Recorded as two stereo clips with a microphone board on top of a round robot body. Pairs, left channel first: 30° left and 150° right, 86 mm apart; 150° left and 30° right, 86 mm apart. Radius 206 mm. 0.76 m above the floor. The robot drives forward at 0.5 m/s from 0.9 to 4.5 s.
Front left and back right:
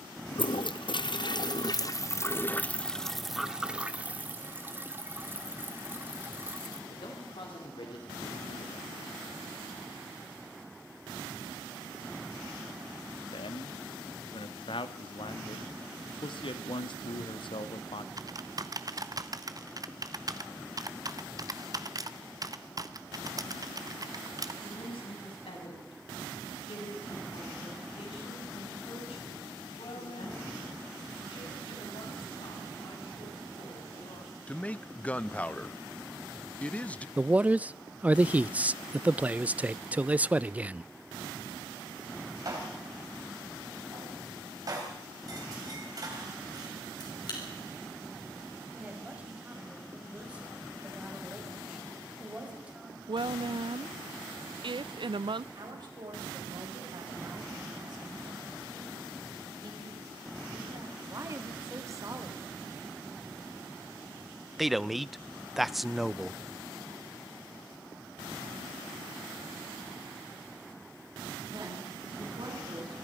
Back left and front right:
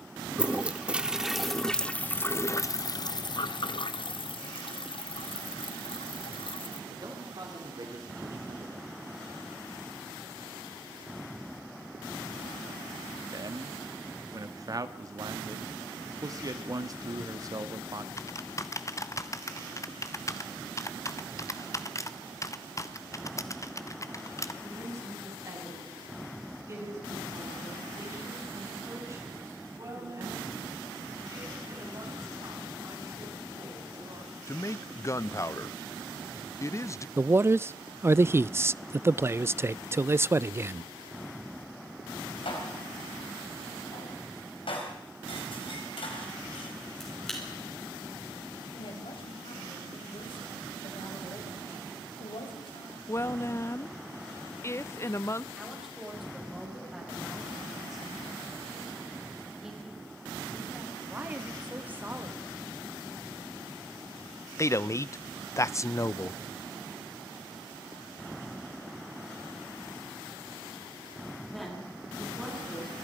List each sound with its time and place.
0.3 s a toilet flushing: 50° left, 1.1 m; by 6.8 s 145° left, 1.4 m
6.9 s a man speaking: 15° left, 3.5 m
13.3 s a man speaking: 15° left, 1.5 m
18.2 s typing on a keyboard: 170° right, 1.3 m
24.6 s a woman speaking: 25° left, 7 m
29.8 s a woman speaking: 20° left, 8.5 m
34.5 s a man speaking: 100° left, 0.6 m
37.2 s a man speaking: 80° right, 0.5 m
42.5 s dishes clattering: 165° left, 4 m
47.0 s a camera shutter: 65° left, 6.5 m
48.7 s a woman speaking: 135° left, 5.5 m
53.1 s a woman speaking: 155° right, 0.6 m
55.5 s a woman speaking: 115° right, 6 m
61.0 s a woman speaking: 100° right, 2.5 m
64.6 s a man speaking: 125° left, 0.7 m
71.5 s a woman speaking: 120° right, 8.5 m